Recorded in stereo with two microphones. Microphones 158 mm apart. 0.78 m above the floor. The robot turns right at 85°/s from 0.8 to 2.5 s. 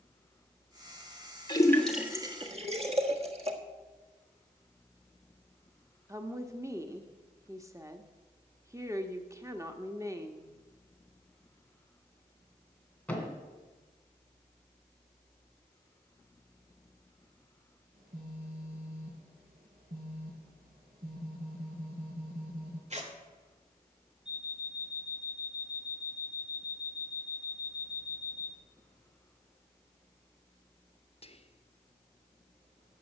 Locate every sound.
1.5 s a splash: 30° left (ahead or behind), 1.4 m; by 3.6 s 40° right (ahead or behind), 1.4 m
6.1 s a woman speaking: 20° right (ahead or behind), 1.1 m
13.1 s a thud: 10° left (ahead or behind), 2.5 m
17.9 s a phone buzzing: 75° right (ahead or behind), 4 m
22.9 s tearing paper: 45° right (ahead or behind), 1.9 m
24.2 s an alarm clock: 30° left (ahead or behind), 6 m
31.2 s whispering: 40° left (ahead or behind), 0.9 m